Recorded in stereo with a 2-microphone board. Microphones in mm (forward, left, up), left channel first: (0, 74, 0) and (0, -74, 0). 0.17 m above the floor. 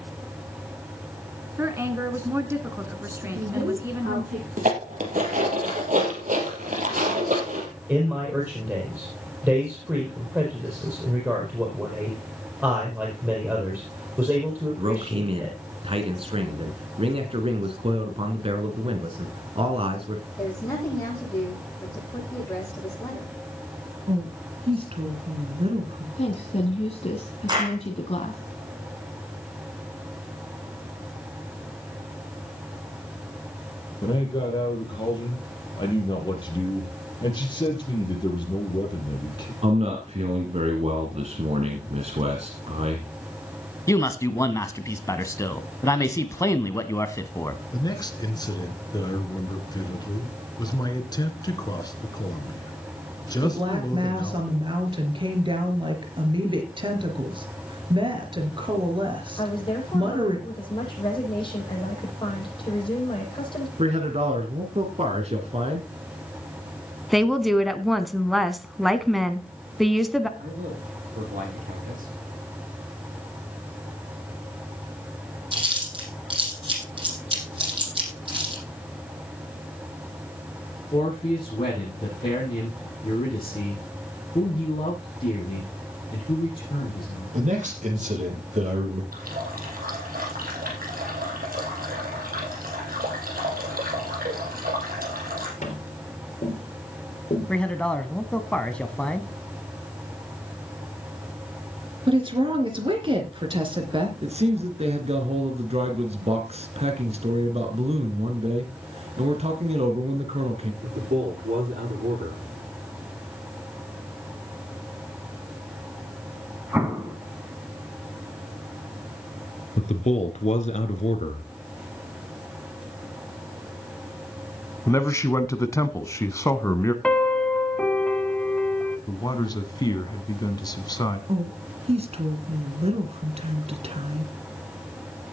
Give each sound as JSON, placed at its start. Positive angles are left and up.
{"t": 1.6, "sound": "a woman speaking", "side_deg": -15, "distance_m": 1.9}
{"t": 3.2, "sound": "a woman speaking", "side_deg": -75, "distance_m": 6.5}
{"t": 4.6, "sound": "dishes clattering", "side_deg": -60, "distance_m": 3.0}
{"t": 7.9, "sound": "a man speaking", "side_deg": -15, "distance_m": 4.5}
{"t": 14.8, "sound": "a man speaking", "side_deg": -40, "distance_m": 1.9}
{"t": 20.4, "sound": "a woman speaking", "side_deg": 25, "distance_m": 8.0}
{"t": 24.1, "sound": "a woman speaking", "side_deg": -45, "distance_m": 2.0}
{"t": 26.2, "sound": "a woman speaking", "side_deg": 45, "distance_m": 1.8}
{"t": 27.5, "sound": "a clap", "side_deg": -30, "distance_m": 8.5}
{"t": 34.0, "sound": "a man speaking", "side_deg": 30, "distance_m": 5.0}
{"t": 39.6, "sound": "a man speaking", "side_deg": -45, "distance_m": 2.0}
{"t": 43.9, "sound": "a man speaking", "side_deg": 20, "distance_m": 1.1}
{"t": 47.7, "sound": "a man speaking", "side_deg": 25, "distance_m": 2.5}
{"t": 53.4, "sound": "a woman speaking", "side_deg": -35, "distance_m": 3.5}
{"t": 59.4, "sound": "a woman speaking", "side_deg": 35, "distance_m": 7.5}
{"t": 63.8, "sound": "a man speaking", "side_deg": -45, "distance_m": 2.5}
{"t": 67.1, "sound": "a woman speaking", "side_deg": 0, "distance_m": 1.2}
{"t": 70.4, "sound": "a man speaking", "side_deg": -65, "distance_m": 8.5}
{"t": 75.5, "sound": "chewing", "side_deg": -35, "distance_m": 6.0}
{"t": 80.9, "sound": "a man speaking", "side_deg": 35, "distance_m": 5.5}
{"t": 87.3, "sound": "a man speaking", "side_deg": -55, "distance_m": 6.5}
{"t": 89.1, "sound": "a running tap", "side_deg": -80, "distance_m": 3.5}
{"t": 95.6, "sound": "tapping", "side_deg": 55, "distance_m": 3.5}
{"t": 97.5, "sound": "a man speaking", "side_deg": 10, "distance_m": 1.0}
{"t": 102.1, "sound": "a woman speaking", "side_deg": -35, "distance_m": 3.0}
{"t": 104.2, "sound": "a man speaking", "side_deg": -45, "distance_m": 2.5}
{"t": 110.8, "sound": "a man speaking", "side_deg": -75, "distance_m": 9.5}
{"t": 116.7, "sound": "an explosion", "side_deg": -15, "distance_m": 1.8}
{"t": 119.8, "sound": "a man speaking", "side_deg": 50, "distance_m": 2.0}
{"t": 124.9, "sound": "a man speaking", "side_deg": 20, "distance_m": 1.1}
{"t": 127.0, "sound": "a piano", "side_deg": 10, "distance_m": 0.9}
{"t": 129.1, "sound": "a man speaking", "side_deg": 25, "distance_m": 1.7}
{"t": 131.3, "sound": "a woman speaking", "side_deg": -45, "distance_m": 1.8}